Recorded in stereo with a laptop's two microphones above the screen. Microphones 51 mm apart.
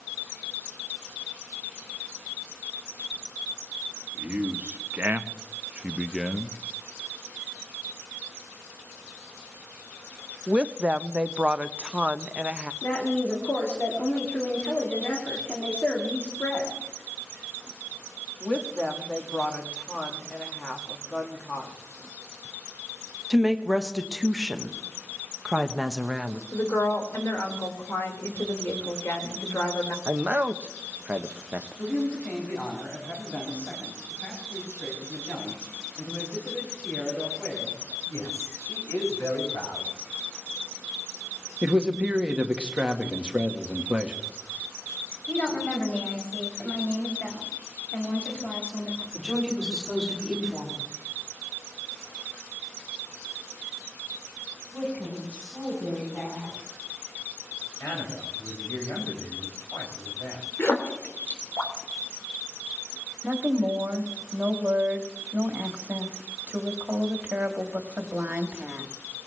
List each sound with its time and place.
4.2 s a man speaking: 30° right (ahead or behind), 1.6 m; by 6.6 s centre (ahead or behind), 1.1 m
10.5 s a woman speaking: 25° right (ahead or behind), 0.5 m
12.8 s a woman speaking: 40° left (ahead or behind), 2.5 m
18.4 s a woman speaking: 20° left (ahead or behind), 1.4 m
23.3 s a woman speaking: 10° right (ahead or behind), 0.9 m
26.5 s a woman speaking: 60° left (ahead or behind), 4 m
30.1 s a man speaking: 30° right (ahead or behind), 0.7 m
31.8 s a man speaking: 35° left (ahead or behind), 5 m
38.1 s a man speaking: 80° left, 7 m
41.6 s a man speaking: 25° right (ahead or behind), 1.2 m
45.3 s a woman speaking: 25° left (ahead or behind), 4.5 m
49.1 s a woman speaking: centre (ahead or behind), 5.5 m
54.7 s a woman speaking: 25° left (ahead or behind), 8 m
57.8 s a man speaking: 55° left (ahead or behind), 5.5 m
60.6 s a splash: 50° left (ahead or behind), 3 m
63.2 s a woman speaking: 35° right (ahead or behind), 2.5 m